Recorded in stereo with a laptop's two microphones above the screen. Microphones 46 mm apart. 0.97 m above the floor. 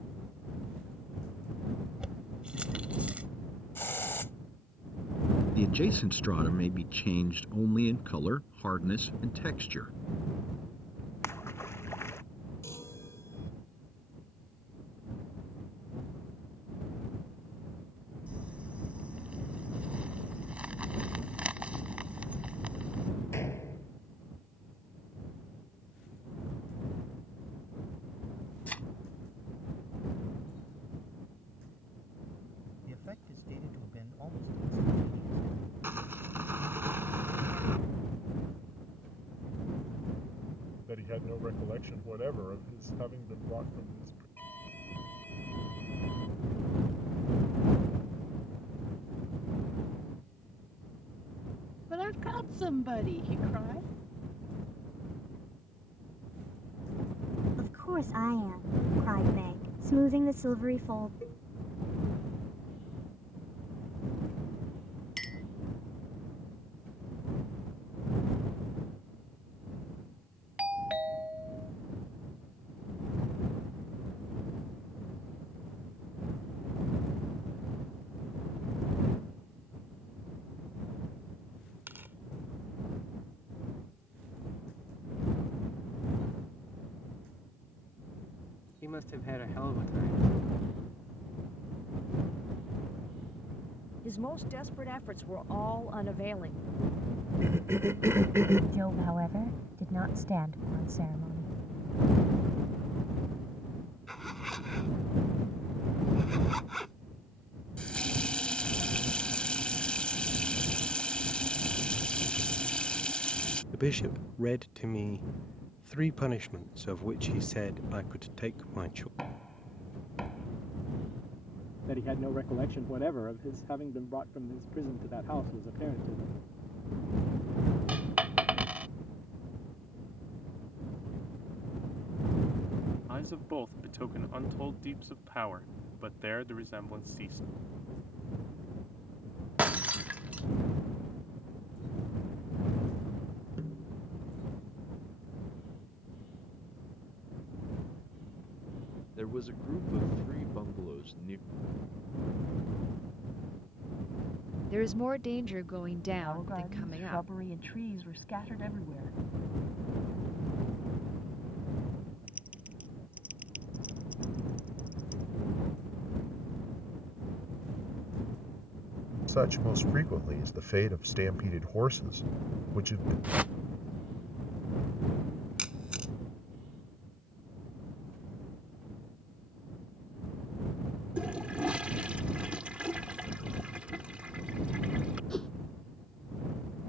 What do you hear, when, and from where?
2.0 s keys jangling: 20° right (ahead or behind); by 3.3 s 35° right (ahead or behind)
3.8 s a hiss: 60° left (ahead or behind)
5.5 s a man speaking: 35° left (ahead or behind)
11.2 s a splash: 70° left (ahead or behind)
12.6 s a chime: 75° left (ahead or behind)
18.3 s crumpling: 25° right (ahead or behind)
23.3 s a door slam: 80° left
28.7 s a thud: 35° left (ahead or behind)
32.9 s a man speaking: 70° right (ahead or behind)
35.8 s sawing: 60° right (ahead or behind)
40.9 s a man speaking: 75° right (ahead or behind)
44.4 s an alarm: 40° left (ahead or behind)
51.9 s a woman speaking: 20° right (ahead or behind)
57.6 s a woman speaking: 70° right (ahead or behind)
61.2 s a cowbell: 60° left (ahead or behind)
65.2 s a clink: 10° left (ahead or behind)
70.6 s a doorbell: 30° right (ahead or behind)
81.9 s tearing paper: 50° right (ahead or behind)
88.8 s a man speaking: 60° left (ahead or behind)
94.0 s a woman speaking: 45° left (ahead or behind)
97.4 s a cough: 80° right
98.7 s a woman speaking: 70° right (ahead or behind)
104.1 s a zipper: 5° left (ahead or behind)
107.8 s a running tap: 25° left (ahead or behind)
113.7 s a man speaking: 20° left (ahead or behind)
119.2 s knocking: 10° left (ahead or behind)
121.9 s a man speaking: 80° left
127.9 s a dropped coin: 35° right (ahead or behind)
133.1 s a man speaking: 50° right (ahead or behind)
139.6 s breaking glass: 35° right (ahead or behind)
143.6 s a snare drum: 70° right (ahead or behind)
149.2 s a man speaking: 25° left (ahead or behind)
154.7 s a woman speaking: 10° right (ahead or behind)
156.2 s a woman speaking: 40° left (ahead or behind)
162.3 s typing on a keyboard: 30° right (ahead or behind)
169.3 s a man speaking: 80° right
173.2 s a whoosh: 35° right (ahead or behind)
175.6 s a camera shutter: 20° right (ahead or behind)
181.2 s a toilet flushing: 30° right (ahead or behind)
185.3 s a whoosh: 10° left (ahead or behind)